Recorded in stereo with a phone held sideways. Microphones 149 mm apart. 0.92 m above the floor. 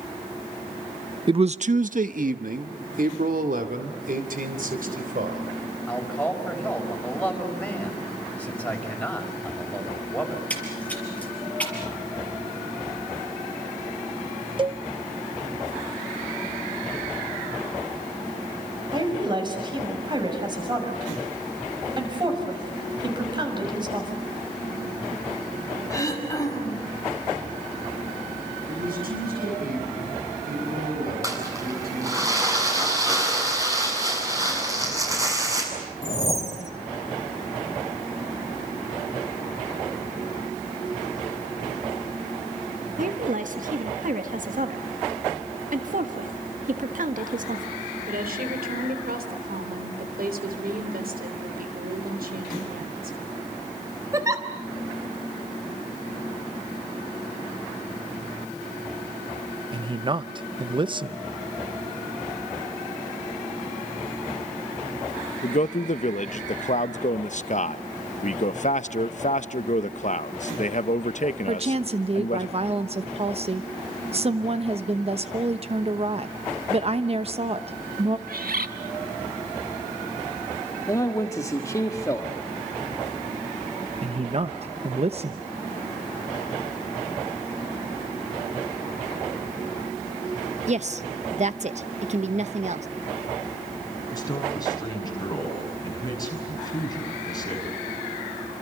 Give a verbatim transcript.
It was Tuesday evening, April eleventh, eighteen sixty-five. I'll call for help on the love of man, since I cannot on the love of woman. I realized that he and the pirate has his honor, and forthwith he propounded his offer. It was Tuesday evening, April eleventh, eighteen I realized that he and the pirate has his honor, and forthwith he propounded his offer. But as she returned across the common, the place was reinvested with the old enchanted atmosphere. And he knocked and listened. We go through the village, the clouds go in the sky. We go faster, faster go the clouds. They have overtaken us. Perchance indeed, by violence of policy, some one has been thus wholly turned awry, but I ne'er saw it, nor... Then I went to see King Philip. And he knocked and listened. Yes, that's it. It can be nothing else. I saw a strange girl and heard some confusion in this area.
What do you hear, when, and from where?
1.3 s a man speaking: 30° right (ahead or behind), 0.5 m; by 5.4 s 70° right (ahead or behind), 4.5 m
5.9 s a man speaking: 10° left (ahead or behind), 5 m
10.5 s a splash: 10° left (ahead or behind), 4.5 m
14.6 s a cowbell: 35° right (ahead or behind), 0.6 m
18.9 s a woman speaking: 30° right (ahead or behind), 6 m
25.9 s throat clearing: 20° left (ahead or behind), 5 m
28.7 s a man speaking: 80° right, 7.5 m
31.2 s crumpling: 20° right (ahead or behind), 7.5 m
36.0 s a whoosh: 50° left (ahead or behind), 2.5 m
43.0 s a woman speaking: 65° right (ahead or behind), 1.5 m
48.1 s a woman speaking: 85° right, 3 m
54.1 s a giggle: 25° right (ahead or behind), 2 m
59.7 s a man speaking: 35° right (ahead or behind), 0.6 m
65.4 s a man speaking: 55° left (ahead or behind), 0.6 m
71.5 s a woman speaking: 45° right (ahead or behind), 1.0 m
78.3 s a bird: 80° right, 1.1 m
80.9 s a man speaking: 20° left (ahead or behind), 1.4 m
84.0 s a man speaking: 45° right (ahead or behind), 0.8 m
90.7 s a woman speaking: 50° right (ahead or behind), 0.7 m
94.1 s a man speaking: 25° left (ahead or behind), 7.5 m